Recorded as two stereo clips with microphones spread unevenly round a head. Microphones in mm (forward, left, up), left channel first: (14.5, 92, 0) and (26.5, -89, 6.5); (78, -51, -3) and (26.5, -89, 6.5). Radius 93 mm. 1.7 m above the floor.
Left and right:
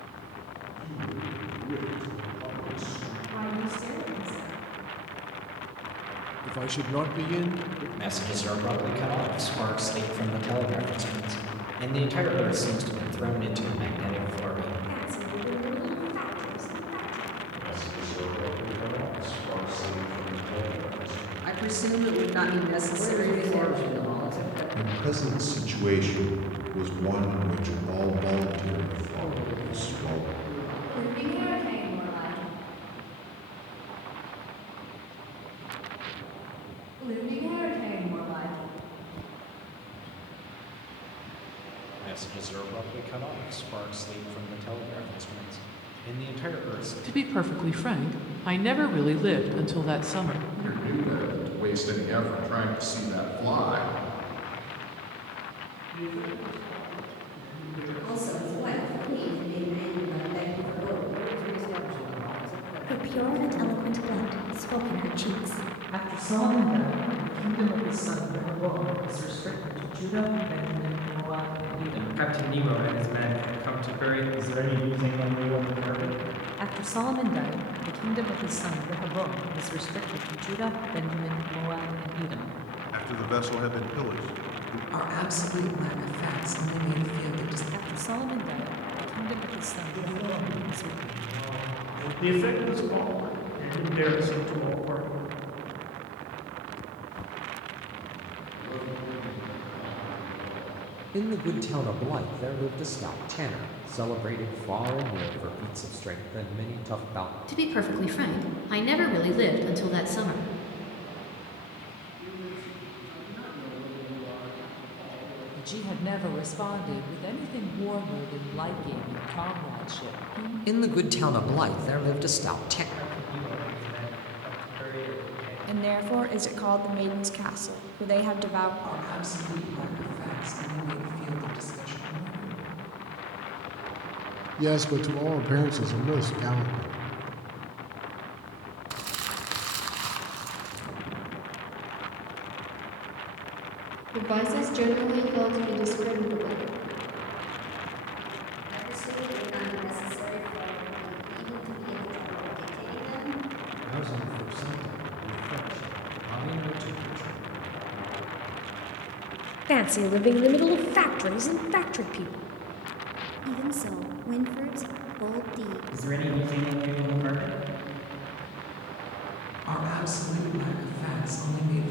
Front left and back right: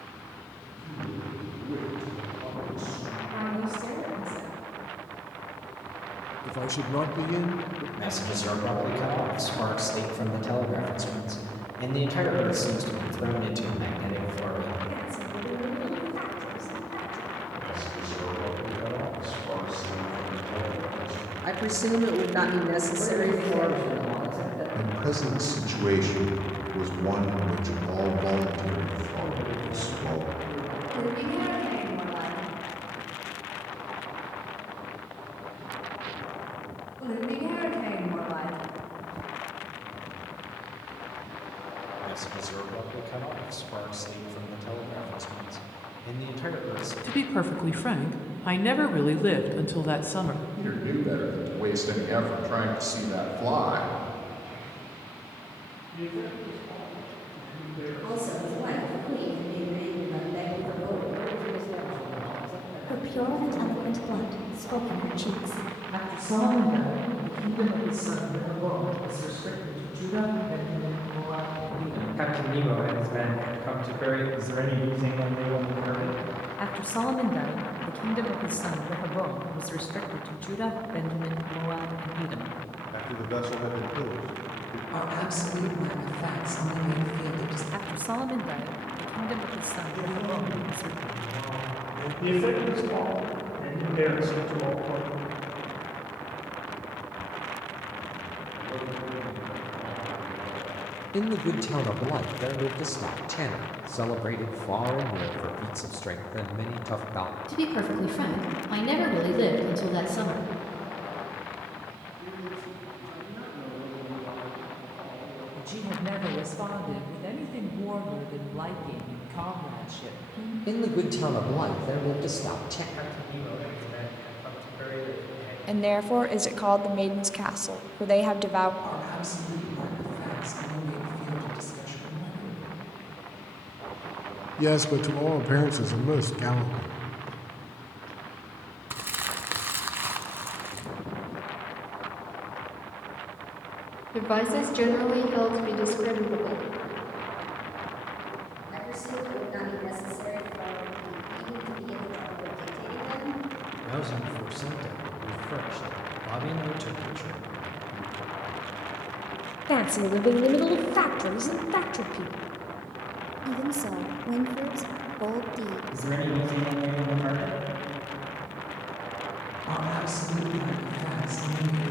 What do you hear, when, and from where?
0.8 s a man speaking: straight behind, 2.5 m; by 3.2 s 170° right, 1.2 m
3.3 s a woman speaking: 145° right, 1.1 m
6.5 s a man speaking: 5° left, 0.6 m
8.0 s a man speaking: 5° left, 2 m
14.9 s a woman speaking: 90° left, 2 m
17.6 s a man speaking: 125° left, 4.5 m
21.4 s a woman speaking: 105° right, 0.8 m
23.0 s a man speaking: 140° left, 2 m
24.8 s a man speaking: 140° right, 1.4 m
29.2 s a man speaking: 30° left, 1.2 m
30.9 s a woman speaking: 145° right, 2.5 m
37.0 s a woman speaking: 15° right, 1.6 m
42.0 s a man speaking: 5° left, 1.1 m
47.0 s a woman speaking: 5° right, 0.6 m
50.6 s a man speaking: 110° right, 1.7 m
55.9 s a man speaking: 110° left, 2 m
58.0 s a woman speaking: 145° left, 3 m
61.1 s a man speaking: 150° left, 1.6 m
62.9 s a woman speaking: 60° left, 1.1 m
65.9 s a woman speaking: straight behind, 1.7 m
72.2 s a man speaking: 125° left, 1.4 m
74.3 s a man speaking: 155° right, 0.9 m
76.6 s a woman speaking: 10° right, 0.6 m
82.9 s a man speaking: 90° left, 0.7 m
84.9 s a woman speaking: 70° left, 1.5 m
87.7 s a woman speaking: 110° right, 0.5 m
89.9 s a man speaking: 65° left, 4 m
92.2 s a man speaking: 75° left, 1.7 m
98.5 s a man speaking: 130° left, 2.5 m
101.1 s a man speaking: 10° right, 0.5 m
107.5 s a woman speaking: 65° left, 1.0 m
112.2 s a man speaking: 105° right, 2.5 m
115.5 s a woman speaking: 165° left, 0.7 m
120.7 s a man speaking: 95° left, 0.7 m
122.9 s a man speaking: 10° right, 3 m
125.7 s a woman speaking: 60° right, 0.6 m
128.8 s a woman speaking: 5° left, 3 m
134.6 s a man speaking: 15° right, 0.6 m
138.9 s crumpling: 85° right, 0.6 m
144.1 s a woman speaking: 30° right, 1.4 m
148.7 s a woman speaking: 75° left, 2.5 m
153.8 s a man speaking: 55° right, 1.1 m
159.7 s a woman speaking: 45° left, 0.5 m
163.4 s a woman speaking: 120° right, 0.5 m
165.9 s a man speaking: 135° right, 2.5 m
169.6 s a woman speaking: 85° left, 2.5 m